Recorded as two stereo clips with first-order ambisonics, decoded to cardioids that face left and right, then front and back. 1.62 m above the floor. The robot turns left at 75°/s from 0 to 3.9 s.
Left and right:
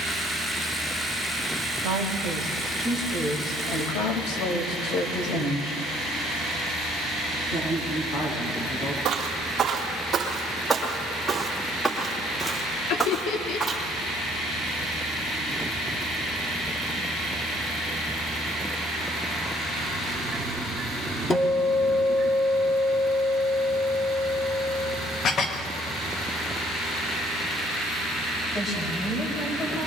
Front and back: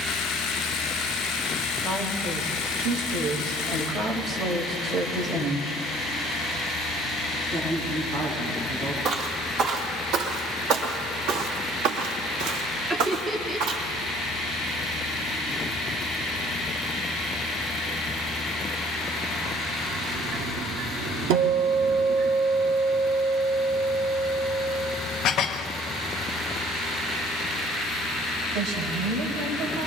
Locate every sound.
1.8 s a woman speaking: 95° right, 2.5 m; by 5.8 s 110° left, 2.5 m
7.5 s a woman speaking: 125° left, 6.5 m
9.1 s footsteps: 140° right, 2.5 m; by 13.8 s 160° left, 4 m
12.9 s laughter: 105° left, 1.4 m
19.9 s a sliding door: straight behind, 1.9 m
21.3 s a guitar: 165° left, 0.8 m
25.2 s dishes clattering: 40° left, 0.9 m
28.5 s a woman speaking: 150° left, 3.5 m